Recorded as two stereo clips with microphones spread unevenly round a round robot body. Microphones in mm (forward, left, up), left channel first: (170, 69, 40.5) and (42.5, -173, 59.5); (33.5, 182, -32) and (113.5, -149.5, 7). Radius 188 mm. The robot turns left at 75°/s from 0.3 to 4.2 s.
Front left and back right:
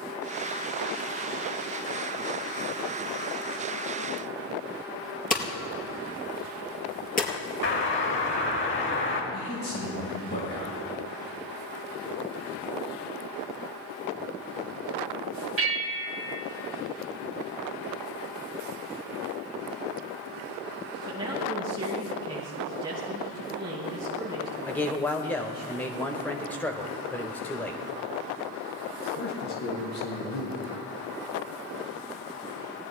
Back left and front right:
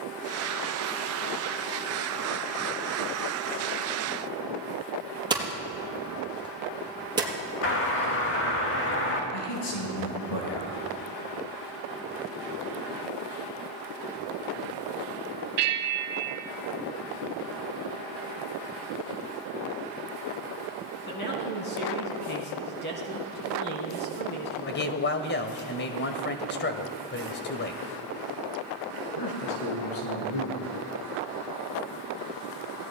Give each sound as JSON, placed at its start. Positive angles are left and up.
{"t": 5.3, "sound": "hammering", "azimuth_deg": 0, "distance_m": 4.0}
{"t": 7.6, "sound": "a doorbell", "azimuth_deg": 75, "distance_m": 2.5}
{"t": 9.3, "sound": "a man speaking", "azimuth_deg": 120, "distance_m": 5.0}
{"t": 15.6, "sound": "a bell", "azimuth_deg": -80, "distance_m": 1.3}
{"t": 21.1, "sound": "a man speaking", "azimuth_deg": 165, "distance_m": 2.5}
{"t": 24.7, "sound": "a man speaking", "azimuth_deg": 140, "distance_m": 1.1}
{"t": 29.1, "sound": "a man speaking", "azimuth_deg": 90, "distance_m": 4.0}